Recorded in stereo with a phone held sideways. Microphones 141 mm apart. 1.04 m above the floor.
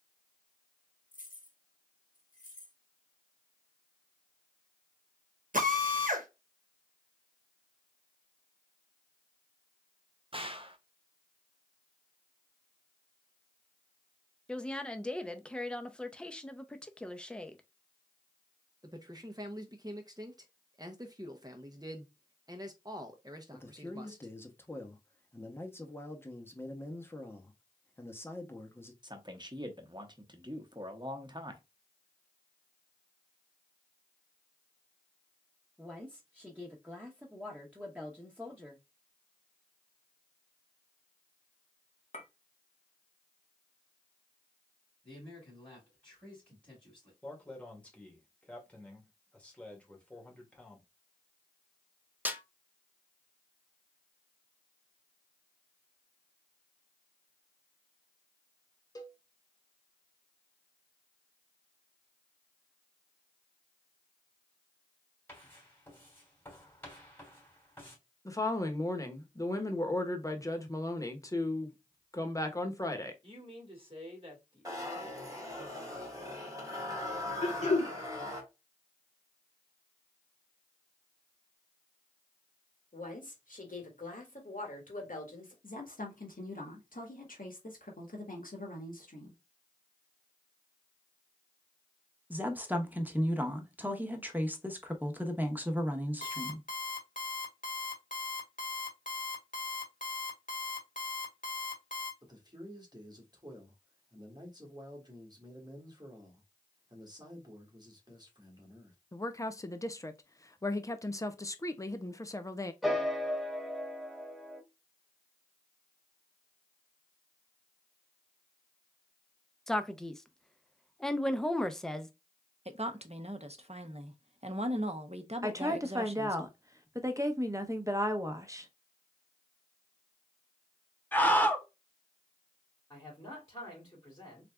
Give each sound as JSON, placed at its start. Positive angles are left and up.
{"t": 1.1, "sound": "keys jangling", "side_deg": 70, "distance_m": 0.9}
{"t": 5.5, "sound": "a drill", "side_deg": -70, "distance_m": 1.0}
{"t": 10.3, "sound": "a gunshot", "side_deg": -40, "distance_m": 0.6}
{"t": 14.5, "sound": "a woman speaking", "side_deg": 5, "distance_m": 0.6}
{"t": 18.8, "sound": "a man speaking", "side_deg": -30, "distance_m": 0.6}
{"t": 23.5, "sound": "a man speaking", "side_deg": 15, "distance_m": 0.7}
{"t": 29.0, "sound": "a man speaking", "side_deg": -30, "distance_m": 0.9}
{"t": 35.8, "sound": "a woman speaking", "side_deg": -10, "distance_m": 0.8}
{"t": 42.1, "sound": "a clink", "side_deg": 55, "distance_m": 1.3}
{"t": 45.0, "sound": "a man speaking", "side_deg": 10, "distance_m": 2.5}
{"t": 47.2, "sound": "a man speaking", "side_deg": 10, "distance_m": 1.9}
{"t": 52.2, "sound": "a snare drum", "side_deg": -10, "distance_m": 0.7}
{"t": 59.0, "sound": "a cowbell", "side_deg": 25, "distance_m": 0.9}
{"t": 65.3, "sound": "writing", "side_deg": 15, "distance_m": 3.0}
{"t": 68.2, "sound": "a woman speaking", "side_deg": 25, "distance_m": 0.9}
{"t": 73.2, "sound": "a man speaking", "side_deg": -40, "distance_m": 1.6}
{"t": 74.7, "sound": "a zipper", "side_deg": -25, "distance_m": 2.0}
{"t": 77.4, "sound": "throat clearing", "side_deg": 50, "distance_m": 1.4}
{"t": 82.9, "sound": "a woman speaking", "side_deg": 70, "distance_m": 1.8}
{"t": 85.6, "sound": "a woman speaking", "side_deg": 75, "distance_m": 1.4}
{"t": 92.3, "sound": "a woman speaking", "side_deg": -10, "distance_m": 0.9}
{"t": 96.2, "sound": "an alarm clock", "side_deg": 65, "distance_m": 1.5}
{"t": 102.2, "sound": "a man speaking", "side_deg": -30, "distance_m": 1.8}
{"t": 109.1, "sound": "a woman speaking", "side_deg": 20, "distance_m": 0.5}
{"t": 112.8, "sound": "a piano", "side_deg": 0, "distance_m": 0.7}
{"t": 119.7, "sound": "a man speaking", "side_deg": 5, "distance_m": 0.5}
{"t": 122.7, "sound": "a woman speaking", "side_deg": -50, "distance_m": 0.7}
{"t": 125.4, "sound": "a woman speaking", "side_deg": -20, "distance_m": 0.7}
{"t": 131.1, "sound": "a scream", "side_deg": 10, "distance_m": 0.8}
{"t": 132.9, "sound": "a man speaking", "side_deg": 20, "distance_m": 2.5}